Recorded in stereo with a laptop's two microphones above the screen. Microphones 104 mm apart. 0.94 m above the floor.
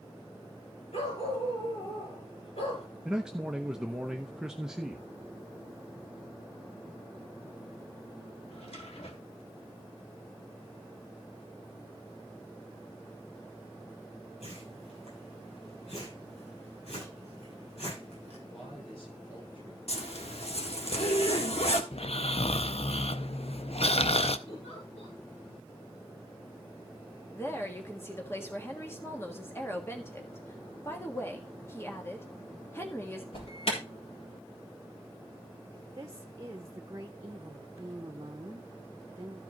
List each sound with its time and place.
0.9 s a dog barking: 80° left, 5.5 m
3.0 s a man speaking: 5° right (ahead or behind), 0.8 m
8.5 s a drawer: 75° left (ahead or behind), 1.6 m
14.4 s a whoosh: 85° left, 9 m
18.5 s a man speaking: 70° left (ahead or behind), 9.5 m
19.9 s a zipper: 80° left, 1.5 m
21.9 s snoring: 75° left (ahead or behind), 0.5 m
24.5 s a giggle: 70° left (ahead or behind), 5 m
27.4 s a woman speaking: 25° left (ahead or behind), 1.6 m
33.3 s an alarm: 65° left (ahead or behind), 3.5 m
35.7 s a woman speaking: 30° right (ahead or behind), 1.0 m